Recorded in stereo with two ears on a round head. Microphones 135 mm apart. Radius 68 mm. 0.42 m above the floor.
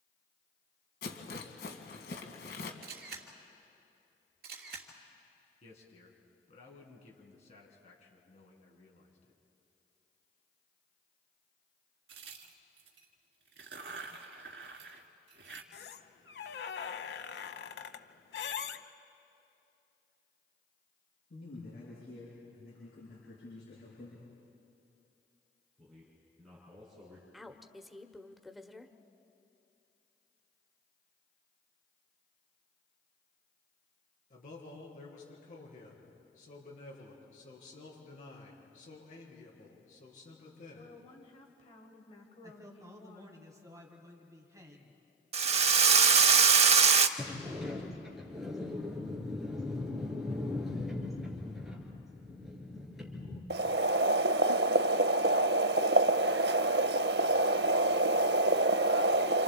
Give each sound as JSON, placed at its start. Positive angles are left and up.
{"t": 1.0, "sound": "a rattle", "side_deg": 70, "distance_m": 1.9}
{"t": 2.8, "sound": "a camera shutter", "side_deg": -70, "distance_m": 2.5}
{"t": 5.6, "sound": "a man speaking", "side_deg": 45, "distance_m": 3.5}
{"t": 12.1, "sound": "a crack", "side_deg": -85, "distance_m": 2.0}
{"t": 15.7, "sound": "a squeak", "side_deg": 80, "distance_m": 0.8}
{"t": 21.3, "sound": "a man speaking", "side_deg": 70, "distance_m": 6.0}
{"t": 25.8, "sound": "a man speaking", "side_deg": 0, "distance_m": 5.5}
{"t": 27.3, "sound": "a woman speaking", "side_deg": 0, "distance_m": 1.1}
{"t": 34.3, "sound": "a man speaking", "side_deg": 50, "distance_m": 6.0}
{"t": 40.7, "sound": "a woman speaking", "side_deg": 40, "distance_m": 2.0}
{"t": 42.4, "sound": "a man speaking", "side_deg": -20, "distance_m": 3.0}
{"t": 45.3, "sound": "a drill", "side_deg": -45, "distance_m": 0.7}
{"t": 47.2, "sound": "a sliding door", "side_deg": 0, "distance_m": 3.5}
{"t": 53.5, "sound": "boiling", "side_deg": -80, "distance_m": 0.6}